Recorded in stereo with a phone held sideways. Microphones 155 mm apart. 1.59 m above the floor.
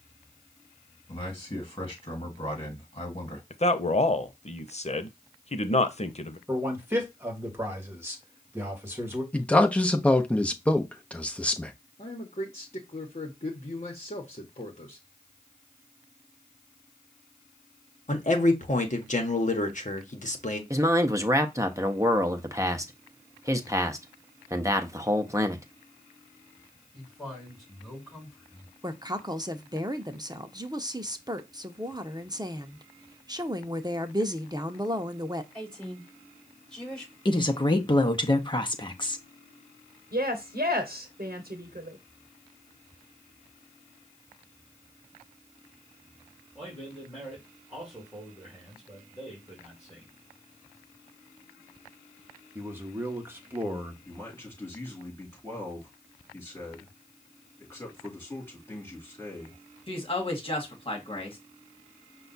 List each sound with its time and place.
1.1 s a man speaking: 35° left (ahead or behind), 1.7 m
3.5 s a man speaking: 45° left (ahead or behind), 0.6 m
6.5 s a man speaking: 15° right (ahead or behind), 1.7 m
9.3 s a man speaking: 10° left (ahead or behind), 0.6 m
12.0 s a man speaking: 45° left (ahead or behind), 1.1 m
18.1 s a man speaking: 55° left (ahead or behind), 1.0 m
20.7 s a man speaking: 20° right (ahead or behind), 0.7 m
26.9 s a man speaking: centre (ahead or behind), 4.5 m
28.8 s a woman speaking: 25° right (ahead or behind), 0.5 m
35.5 s a woman speaking: 5° left (ahead or behind), 4 m
37.2 s a woman speaking: 30° left (ahead or behind), 0.8 m
40.1 s a woman speaking: 75° right (ahead or behind), 0.8 m
46.5 s a man speaking: 5° right (ahead or behind), 2 m
52.5 s a man speaking: 15° right (ahead or behind), 1.0 m
54.0 s a man speaking: 15° left (ahead or behind), 3.5 m
59.9 s a woman speaking: 35° left (ahead or behind), 1.6 m